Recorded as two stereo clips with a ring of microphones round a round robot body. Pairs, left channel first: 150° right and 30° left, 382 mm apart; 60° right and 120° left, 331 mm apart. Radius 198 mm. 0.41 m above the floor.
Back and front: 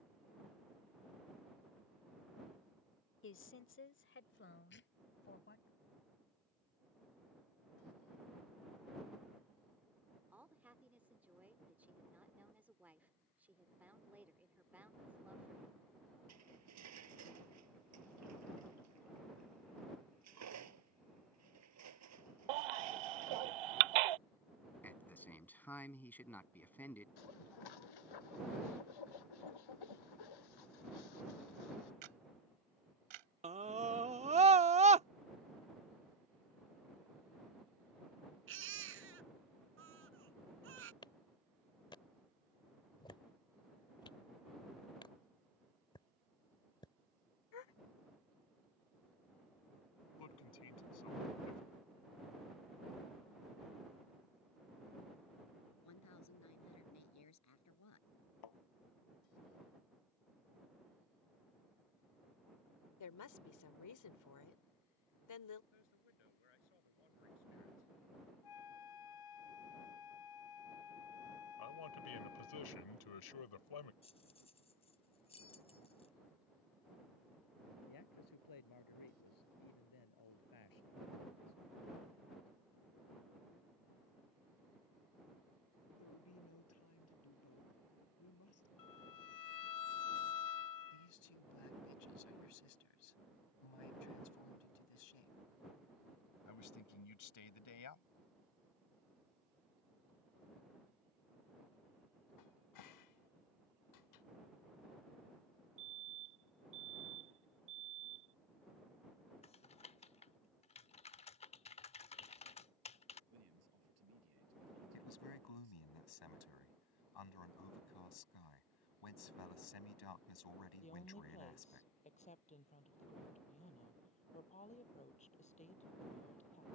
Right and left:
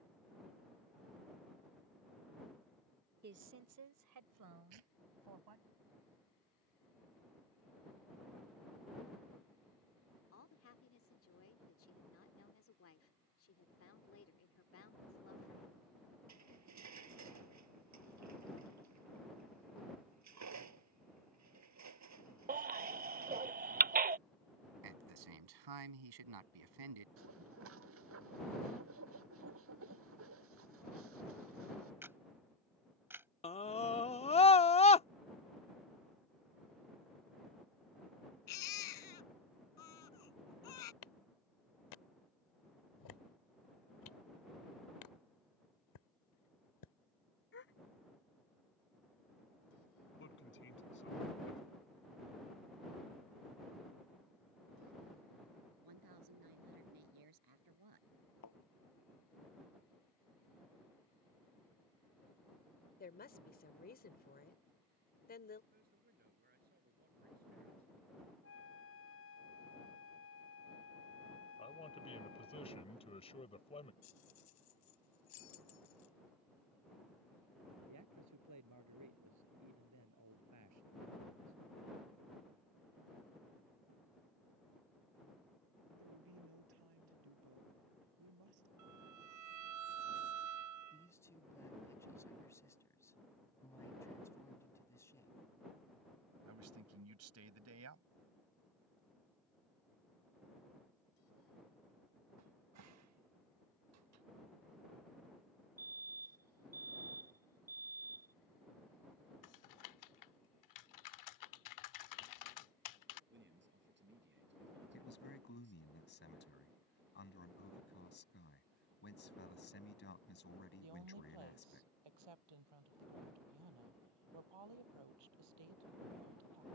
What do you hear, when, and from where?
3.2 s a woman speaking: 170° left; by 5.7 s 145° left
4.7 s tearing paper: 145° left
10.3 s a woman speaking: 55° right
16.3 s cutlery clinking: 80° left
22.5 s a baby crying: 50° left
24.8 s a man speaking: 125° left
27.2 s dishes clattering: straight behind
32.0 s a camera shutter: 35° left
33.4 s a scream: 15° right
38.5 s a baby crying: 30° right
41.0 s a clap: 70° right
47.5 s a gasp: 125° right
50.2 s a man speaking: 120° right
55.8 s a woman speaking: 160° left
58.4 s a thud: 115° right
63.0 s a woman speaking: 120° right
65.7 s a man speaking: 170° right
68.4 s a flute: 120° right
71.6 s a man speaking: 135° right
74.0 s keys jangling: 75° right
77.9 s a man speaking: 170° left
86.0 s a woman speaking: 155° left
88.8 s a violin: 170° left
90.9 s a man speaking: 145° right
96.5 s a man speaking: 170° left
102.4 s a cupboard door: 165° left
105.8 s a fire alarm: 55° left
109.4 s typing on a keyboard: 75° right
113.3 s a man speaking: 60° left
114.9 s a man speaking: 125° right
120.8 s a woman speaking: 135° left